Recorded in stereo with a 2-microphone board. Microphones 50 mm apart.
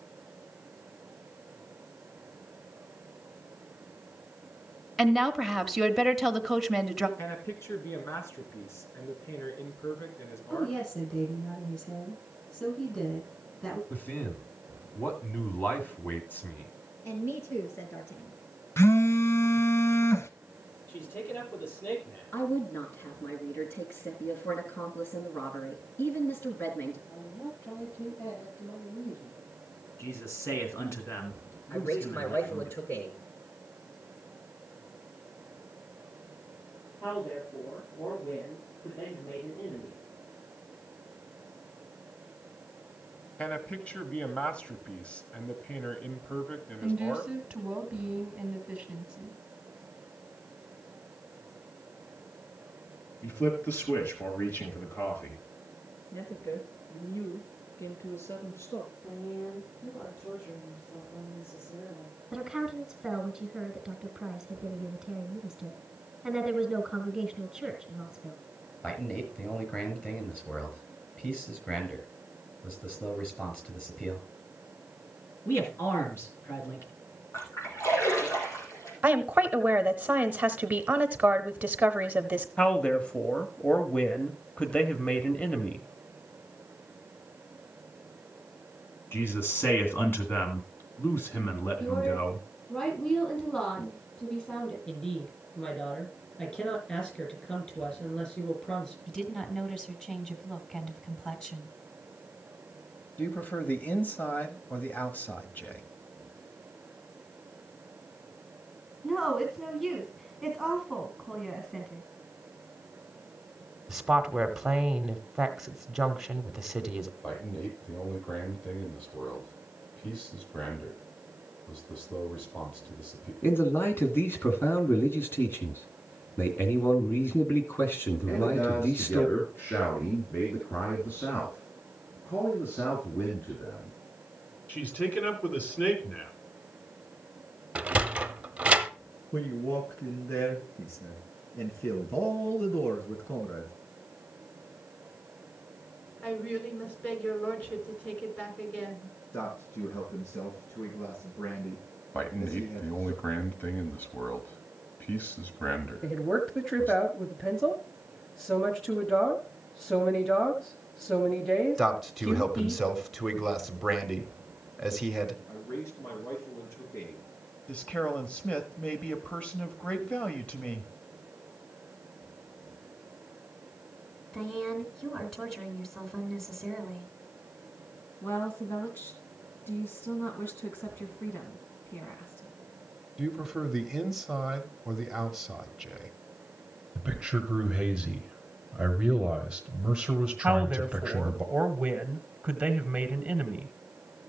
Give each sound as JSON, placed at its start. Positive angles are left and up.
{"t": 5.0, "sound": "a woman speaking", "side_deg": 0, "distance_m": 0.9}
{"t": 7.2, "sound": "a man speaking", "side_deg": 65, "distance_m": 3.0}
{"t": 10.5, "sound": "a woman speaking", "side_deg": 25, "distance_m": 9.0}
{"t": 13.9, "sound": "a man speaking", "side_deg": 40, "distance_m": 2.5}
{"t": 17.0, "sound": "a woman speaking", "side_deg": 65, "distance_m": 3.5}
{"t": 18.8, "sound": "a phone buzzing", "side_deg": 65, "distance_m": 0.8}
{"t": 20.9, "sound": "a man speaking", "side_deg": 50, "distance_m": 6.0}
{"t": 22.3, "sound": "a woman speaking", "side_deg": 55, "distance_m": 4.5}
{"t": 27.1, "sound": "a man speaking", "side_deg": 60, "distance_m": 6.0}
{"t": 30.0, "sound": "a man speaking", "side_deg": 65, "distance_m": 3.5}
{"t": 31.7, "sound": "a man speaking", "side_deg": 50, "distance_m": 4.5}
{"t": 37.0, "sound": "a man speaking", "side_deg": 55, "distance_m": 6.5}
{"t": 43.4, "sound": "a man speaking", "side_deg": 25, "distance_m": 1.5}
{"t": 46.8, "sound": "a woman speaking", "side_deg": -25, "distance_m": 2.0}
{"t": 53.2, "sound": "a man speaking", "side_deg": 50, "distance_m": 4.0}
{"t": 56.1, "sound": "a woman speaking", "side_deg": 65, "distance_m": 5.0}
{"t": 59.0, "sound": "a woman speaking", "side_deg": 55, "distance_m": 8.5}
{"t": 62.3, "sound": "a woman speaking", "side_deg": -5, "distance_m": 1.7}
{"t": 68.8, "sound": "a man speaking", "side_deg": 30, "distance_m": 5.0}
{"t": 75.5, "sound": "a man speaking", "side_deg": 65, "distance_m": 5.0}
{"t": 77.3, "sound": "a splash", "side_deg": 80, "distance_m": 3.5}
{"t": 79.0, "sound": "a woman speaking", "side_deg": -30, "distance_m": 1.0}
{"t": 82.6, "sound": "a man speaking", "side_deg": 25, "distance_m": 1.2}
{"t": 89.1, "sound": "a man speaking", "side_deg": 55, "distance_m": 2.5}
{"t": 91.8, "sound": "a woman speaking", "side_deg": 25, "distance_m": 7.0}
{"t": 94.9, "sound": "a woman speaking", "side_deg": 20, "distance_m": 8.5}
{"t": 99.1, "sound": "a woman speaking", "side_deg": 15, "distance_m": 2.5}
{"t": 103.2, "sound": "a man speaking", "side_deg": 35, "distance_m": 1.4}
{"t": 109.0, "sound": "a woman speaking", "side_deg": 15, "distance_m": 3.0}
{"t": 113.9, "sound": "a woman speaking", "side_deg": -10, "distance_m": 1.2}
{"t": 117.2, "sound": "a man speaking", "side_deg": 40, "distance_m": 9.0}
{"t": 123.4, "sound": "a man speaking", "side_deg": 55, "distance_m": 2.5}
{"t": 128.3, "sound": "a man speaking", "side_deg": 50, "distance_m": 3.0}
{"t": 134.7, "sound": "a man speaking", "side_deg": 40, "distance_m": 3.0}
{"t": 137.8, "sound": "a sliding door", "side_deg": -25, "distance_m": 0.6}
{"t": 139.3, "sound": "a man speaking", "side_deg": 55, "distance_m": 2.5}
{"t": 146.2, "sound": "a woman speaking", "side_deg": 35, "distance_m": 3.5}
{"t": 149.3, "sound": "a man speaking", "side_deg": 60, "distance_m": 3.0}
{"t": 152.1, "sound": "a man speaking", "side_deg": 40, "distance_m": 1.8}
{"t": 156.0, "sound": "a woman speaking", "side_deg": 15, "distance_m": 1.5}
{"t": 161.8, "sound": "a man speaking", "side_deg": 0, "distance_m": 1.4}
{"t": 165.5, "sound": "a man speaking", "side_deg": 75, "distance_m": 5.5}
{"t": 167.7, "sound": "a man speaking", "side_deg": 25, "distance_m": 1.0}
{"t": 174.3, "sound": "a woman speaking", "side_deg": 10, "distance_m": 2.5}
{"t": 178.2, "sound": "a woman speaking", "side_deg": 50, "distance_m": 3.0}
{"t": 183.2, "sound": "a man speaking", "side_deg": -5, "distance_m": 1.0}
{"t": 186.9, "sound": "a man speaking", "side_deg": -15, "distance_m": 1.4}
{"t": 190.4, "sound": "a man speaking", "side_deg": -25, "distance_m": 1.5}